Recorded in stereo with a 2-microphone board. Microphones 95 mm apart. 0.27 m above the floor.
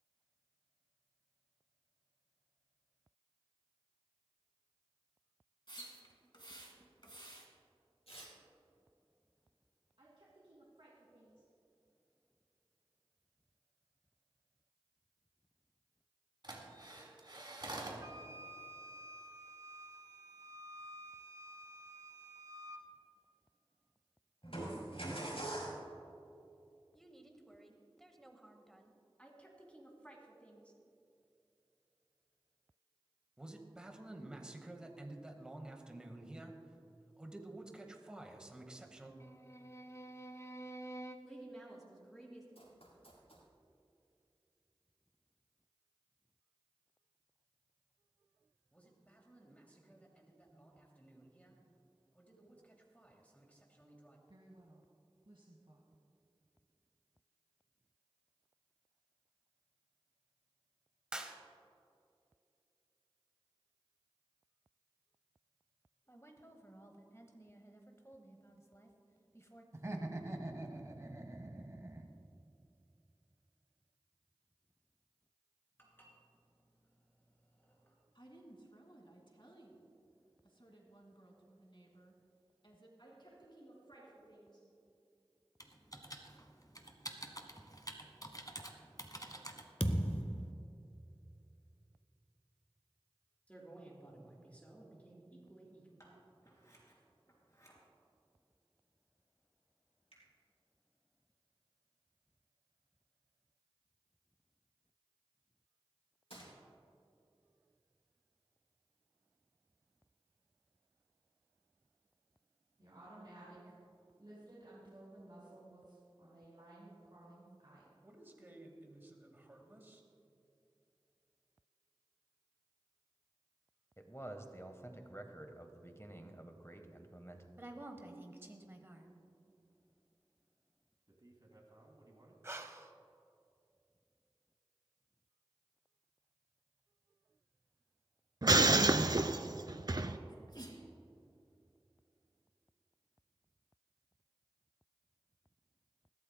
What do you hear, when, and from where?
5.7 s a splash: 55° left (ahead or behind), 2 m
8.1 s tearing paper: 80° left, 3 m
10.0 s a woman speaking: 65° right (ahead or behind), 2 m
16.4 s a drill: 55° right (ahead or behind), 3 m
18.0 s a flute: 40° right (ahead or behind), 1.5 m
24.4 s crushing: 75° left (ahead or behind), 5 m
26.9 s a woman speaking: 5° left (ahead or behind), 1.1 m
29.2 s a woman speaking: 15° left (ahead or behind), 2.5 m
33.4 s a man speaking: 10° right (ahead or behind), 1.2 m
39.2 s a violin: 30° left (ahead or behind), 0.7 m
41.2 s a woman speaking: centre (ahead or behind), 3 m
42.5 s running footsteps: 75° left (ahead or behind), 3.5 m
48.7 s a man speaking: 15° left (ahead or behind), 1.5 m
54.3 s a woman speaking: 60° right (ahead or behind), 1.6 m
61.1 s a clap: 10° right (ahead or behind), 1.0 m
66.1 s a woman speaking: 30° left (ahead or behind), 1.2 m
69.7 s laughter: 30° right (ahead or behind), 1.6 m
75.8 s dishes clattering: 25° left (ahead or behind), 3 m
78.2 s a woman speaking: 60° left (ahead or behind), 2.5 m
83.0 s a woman speaking: 55° left (ahead or behind), 5 m
85.6 s typing on a keyboard: 40° left (ahead or behind), 1.1 m
89.8 s a thud: 85° left, 0.7 m
93.5 s a man speaking: 15° left (ahead or behind), 3.5 m
96.0 s scissors: 35° left (ahead or behind), 3 m
100.1 s a finger snap: 80° left, 5 m
106.3 s a gunshot: 75° left (ahead or behind), 3.5 m
112.8 s a woman speaking: 55° right (ahead or behind), 4 m
118.0 s a man speaking: 20° right (ahead or behind), 1.6 m
124.0 s a man speaking: 30° left (ahead or behind), 1.0 m
127.6 s a woman speaking: 25° right (ahead or behind), 1.0 m
131.1 s a man speaking: 45° right (ahead or behind), 1.9 m
132.4 s breathing: 25° right (ahead or behind), 0.7 m
138.4 s breaking glass: 45° right (ahead or behind), 0.6 m
140.3 s a sneeze: 50° left (ahead or behind), 3 m